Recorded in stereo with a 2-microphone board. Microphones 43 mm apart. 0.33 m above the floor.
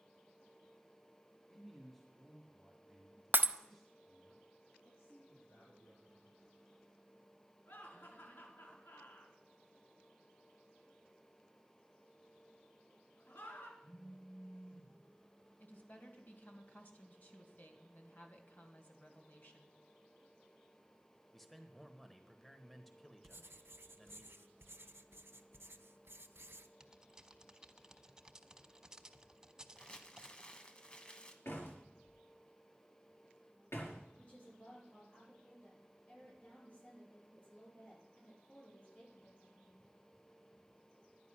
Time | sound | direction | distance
1.5 | a man speaking | 10° left (ahead or behind) | 2 m
3.3 | breaking glass | 50° right (ahead or behind) | 0.6 m
4.8 | a man speaking | 70° left (ahead or behind) | 5.5 m
7.7 | laughter | 75° left (ahead or behind) | 4.5 m
13.8 | a phone buzzing | 70° left (ahead or behind) | 9 m
15.6 | a woman speaking | 50° left (ahead or behind) | 2.5 m
21.3 | a man speaking | 5° left (ahead or behind) | 1.1 m
23.2 | writing | 75° right (ahead or behind) | 0.7 m
26.8 | typing on a keyboard | 15° right (ahead or behind) | 0.6 m
29.8 | crumpling | 25° left (ahead or behind) | 1.1 m
31.4 | a door slam | 80° left | 4.5 m
34.2 | a woman speaking | 35° left (ahead or behind) | 6.5 m